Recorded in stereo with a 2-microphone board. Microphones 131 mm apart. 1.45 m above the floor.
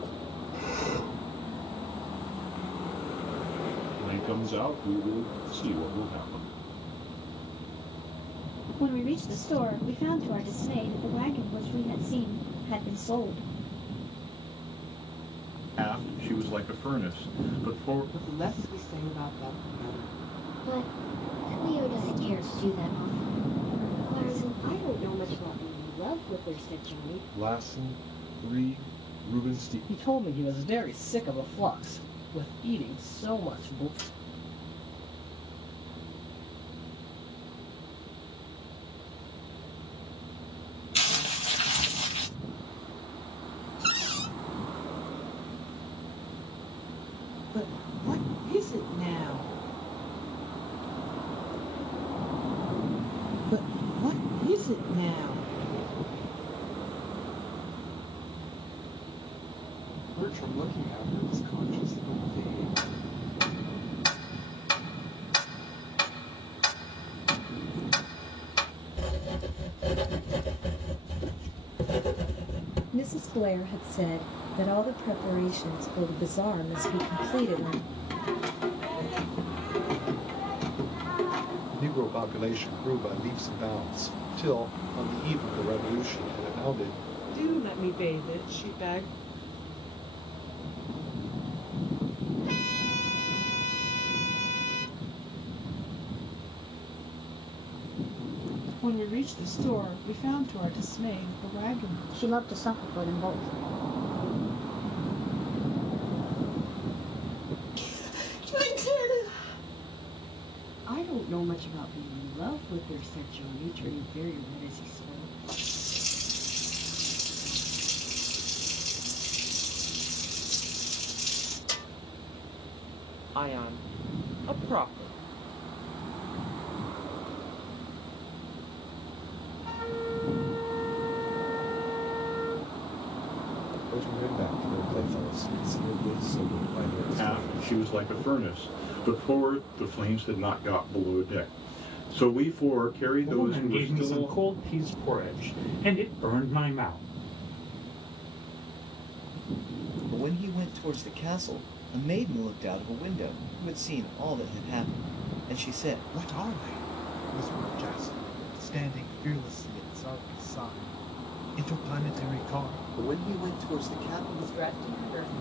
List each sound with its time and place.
0.5 s breathing: 70° left (ahead or behind), 0.8 m
4.0 s a man speaking: 55° right (ahead or behind), 0.6 m
8.8 s a woman speaking: 55° left (ahead or behind), 0.6 m
15.8 s a man speaking: 20° right (ahead or behind), 1.2 m
18.1 s a woman speaking: 15° left (ahead or behind), 1.2 m
20.7 s a woman speaking: 60° left (ahead or behind), 1.5 m
24.6 s a woman speaking: 65° left (ahead or behind), 0.9 m
27.3 s a man speaking: 50° right (ahead or behind), 0.6 m
29.9 s a man speaking: 60° left (ahead or behind), 0.6 m
34.0 s a snare drum: 20° left (ahead or behind), 1.2 m
41.0 s crumpling: 50° left (ahead or behind), 0.9 m
43.8 s a cupboard door: 45° right (ahead or behind), 0.6 m
47.5 s a woman speaking: 5° right (ahead or behind), 1.9 m
53.5 s a woman speaking: 40° right (ahead or behind), 0.5 m
60.2 s a woman speaking: 40° left (ahead or behind), 1.5 m
62.8 s ticking: 35° left (ahead or behind), 0.7 m
69.0 s writing: 55° left (ahead or behind), 1.6 m
72.9 s a woman speaking: 70° left (ahead or behind), 0.7 m
76.7 s singing: 5° left (ahead or behind), 1.0 m
81.7 s a man speaking: 10° right (ahead or behind), 1.0 m
87.3 s a woman speaking: 70° left (ahead or behind), 0.9 m
92.5 s a trumpet: 70° left (ahead or behind), 1.2 m
98.8 s a woman speaking: 50° left (ahead or behind), 1.8 m
102.1 s a woman speaking: 5° right (ahead or behind), 0.6 m
107.8 s a sneeze: 35° left (ahead or behind), 1.7 m
110.9 s a woman speaking: 10° right (ahead or behind), 2 m
115.5 s a running tap: 5° left (ahead or behind), 1.7 m
121.7 s a snare drum: 30° left (ahead or behind), 1.9 m
123.3 s a man speaking: 45° right (ahead or behind), 0.5 m
129.7 s a flute: 30° right (ahead or behind), 1.0 m
133.9 s a man speaking: 40° left (ahead or behind), 2 m
137.2 s a man speaking: 45° left (ahead or behind), 1.4 m
143.3 s a man speaking: 80° left, 1.2 m
150.1 s a man speaking: 65° right (ahead or behind), 0.5 m
156.1 s a man speaking: 5° left (ahead or behind), 0.5 m
163.0 s a man speaking: 40° left (ahead or behind), 2 m
164.3 s a woman speaking: 30° left (ahead or behind), 2 m